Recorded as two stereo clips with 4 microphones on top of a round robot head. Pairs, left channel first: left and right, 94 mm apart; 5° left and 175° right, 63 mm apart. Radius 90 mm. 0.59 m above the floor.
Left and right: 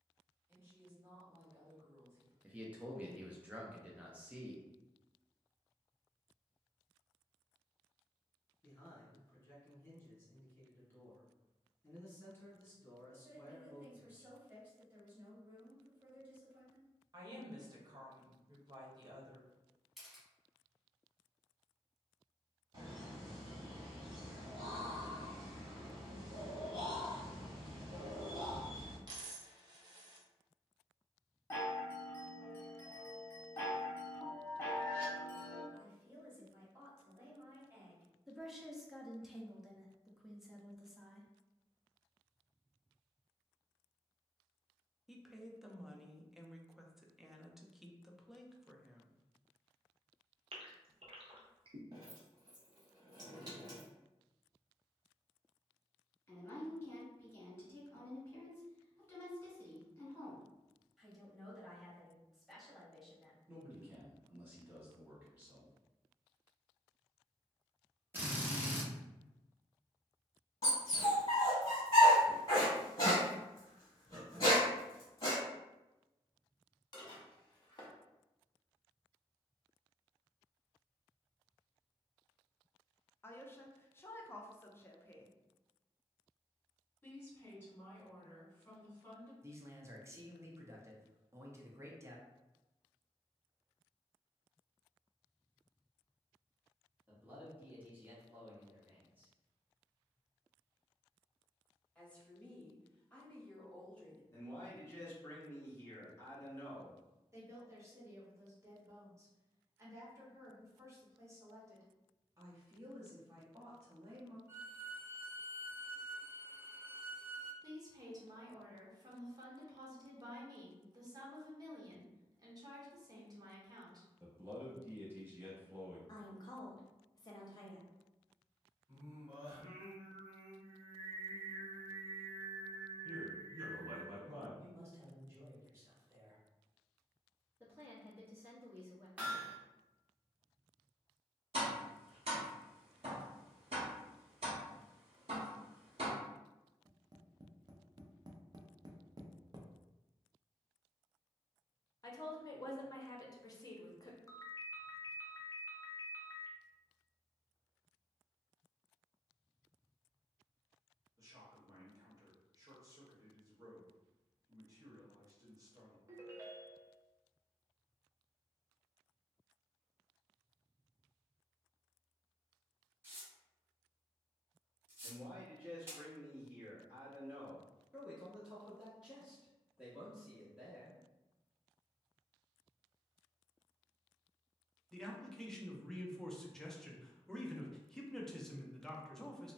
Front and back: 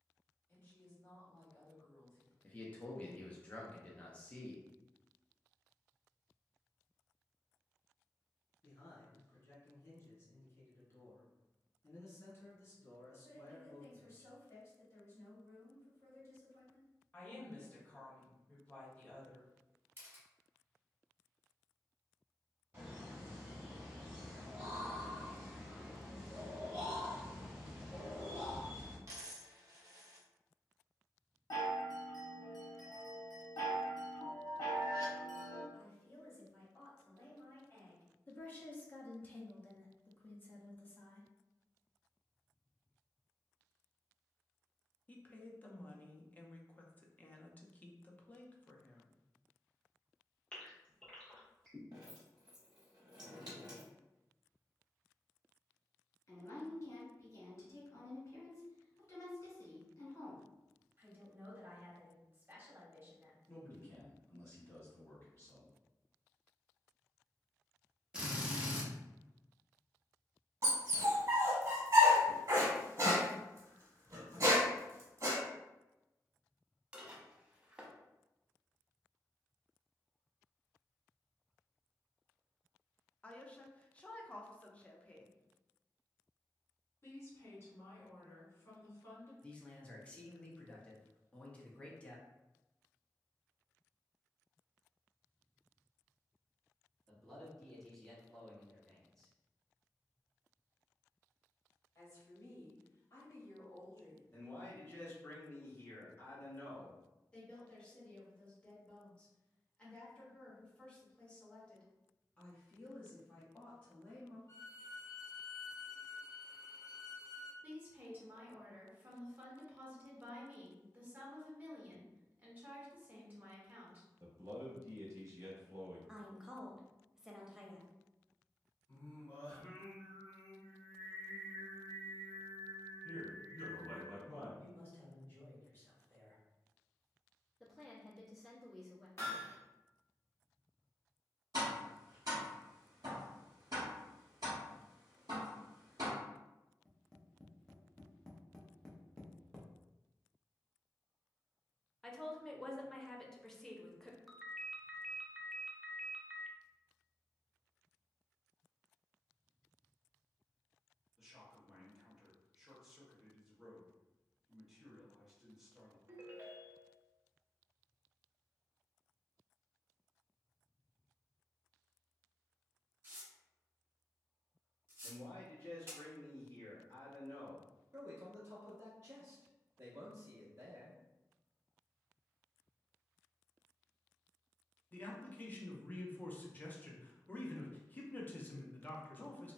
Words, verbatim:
And she is not like other girls here. If he had told me that he was drunk and did not see. Behind, projecting hinges indicated a door. And in the center of this door, a square opening. Could it be that things were so fixed that there was no room for further disappointment? I am Mister Carney, replied the other. The brushes got entangled in it, the Queen said with a sigh. He paid the money and requested Anna to keep the plate for him. And the mining camp began to take on an appearance of domesticity and home. I don't know that I had any special ambition then. Nobody can, unless he does the work himself. Alyosha, shall I call for some champagne? Please pay to my order from the fund of... These lands are exceedingly productive, owing to the great depth, the blood of deities yet flowing in their veins. As for me, I'm a year older. Then why did you just bring me here? I don't know. They built their city over those dead bones, and after her, who first the place selected, I feel as if I ought to lay my... Please pay to my order from the fund deposited by me the sum of a million, and charge the same to my account. The blood of deities yet flowing. I am called, said Andrea. Here, you have a light like mine. You must have enjoyed yourself there. The plan had been to send Louisa away. I told him it wasn't my habit to proceed with cook. The shock of my encounter short-circuited his robe, materialized in startled. And why did you just bring me here? I don't know. Throw it on the top of that chest. They won't see it there. The application of reinforced suggestion, or even of hypnotism in the doctor's office,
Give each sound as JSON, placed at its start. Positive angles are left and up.
{"t": 0.5, "sound": "a woman speaking", "azimuth_deg": -35, "distance_m": 1.7}
{"t": 2.4, "sound": "a man speaking", "azimuth_deg": -35, "distance_m": 0.6}
{"t": 8.6, "sound": "a man speaking", "azimuth_deg": 30, "distance_m": 1.8}
{"t": 13.2, "sound": "a woman speaking", "azimuth_deg": -20, "distance_m": 1.6}
{"t": 17.1, "sound": "a woman speaking", "azimuth_deg": -60, "distance_m": 1.1}
{"t": 20.0, "sound": "a camera shutter", "azimuth_deg": -175, "distance_m": 1.4}
{"t": 22.7, "sound": "laughter", "azimuth_deg": -115, "distance_m": 1.2}
{"t": 29.1, "sound": "a dropped coin", "azimuth_deg": -135, "distance_m": 0.5}
{"t": 31.5, "sound": "a chime", "azimuth_deg": 25, "distance_m": 0.7}
{"t": 35.7, "sound": "a woman speaking", "azimuth_deg": -30, "distance_m": 1.7}
{"t": 38.3, "sound": "a woman speaking", "azimuth_deg": -10, "distance_m": 0.6}
{"t": 45.1, "sound": "a woman speaking", "azimuth_deg": -10, "distance_m": 0.6}
{"t": 50.5, "sound": "a gasp", "azimuth_deg": -70, "distance_m": 0.7}
{"t": 51.9, "sound": "dripping", "azimuth_deg": -145, "distance_m": 0.6}
{"t": 56.3, "sound": "a woman speaking", "azimuth_deg": 30, "distance_m": 1.6}
{"t": 61.0, "sound": "a woman speaking", "azimuth_deg": -175, "distance_m": 1.3}
{"t": 63.5, "sound": "a man speaking", "azimuth_deg": -30, "distance_m": 1.9}
{"t": 68.1, "sound": "a drill", "azimuth_deg": -120, "distance_m": 1.1}
{"t": 70.6, "sound": "a dog barking", "azimuth_deg": 150, "distance_m": 1.0}
{"t": 76.9, "sound": "dishes clattering", "azimuth_deg": 120, "distance_m": 0.9}
{"t": 83.2, "sound": "a woman speaking", "azimuth_deg": 55, "distance_m": 0.6}
{"t": 87.0, "sound": "a woman speaking", "azimuth_deg": 30, "distance_m": 1.7}
{"t": 89.4, "sound": "a man speaking", "azimuth_deg": -55, "distance_m": 0.8}
{"t": 97.1, "sound": "a man speaking", "azimuth_deg": -65, "distance_m": 1.2}
{"t": 102.0, "sound": "a woman speaking", "azimuth_deg": 15, "distance_m": 1.5}
{"t": 104.3, "sound": "a man speaking", "azimuth_deg": 40, "distance_m": 1.6}
{"t": 107.3, "sound": "a woman speaking", "azimuth_deg": -55, "distance_m": 1.2}
{"t": 112.4, "sound": "a woman speaking", "azimuth_deg": -50, "distance_m": 0.8}
{"t": 114.5, "sound": "a violin", "azimuth_deg": -25, "distance_m": 0.6}
{"t": 117.6, "sound": "a woman speaking", "azimuth_deg": -120, "distance_m": 1.1}
{"t": 124.2, "sound": "a man speaking", "azimuth_deg": -155, "distance_m": 1.0}
{"t": 126.1, "sound": "a woman speaking", "azimuth_deg": 110, "distance_m": 0.8}
{"t": 128.9, "sound": "singing", "azimuth_deg": -20, "distance_m": 1.7}
{"t": 133.0, "sound": "a man speaking", "azimuth_deg": -20, "distance_m": 1.5}
{"t": 134.6, "sound": "a man speaking", "azimuth_deg": -35, "distance_m": 1.7}
{"t": 137.6, "sound": "a woman speaking", "azimuth_deg": -80, "distance_m": 1.0}
{"t": 139.2, "sound": "hammering", "azimuth_deg": -20, "distance_m": 1.4}
{"t": 141.5, "sound": "tapping", "azimuth_deg": -125, "distance_m": 0.8}
{"t": 146.8, "sound": "tapping", "azimuth_deg": -70, "distance_m": 0.5}
{"t": 152.0, "sound": "a woman speaking", "azimuth_deg": 85, "distance_m": 0.7}
{"t": 154.3, "sound": "a ringtone", "azimuth_deg": 100, "distance_m": 0.6}
{"t": 161.2, "sound": "a man speaking", "azimuth_deg": -95, "distance_m": 1.2}
{"t": 166.1, "sound": "a ringtone", "azimuth_deg": -140, "distance_m": 0.6}
{"t": 173.0, "sound": "tearing paper", "azimuth_deg": -145, "distance_m": 1.3}
{"t": 175.0, "sound": "a man speaking", "azimuth_deg": -20, "distance_m": 1.1}
{"t": 177.9, "sound": "a man speaking", "azimuth_deg": -165, "distance_m": 0.7}
{"t": 184.9, "sound": "a man speaking", "azimuth_deg": 10, "distance_m": 0.6}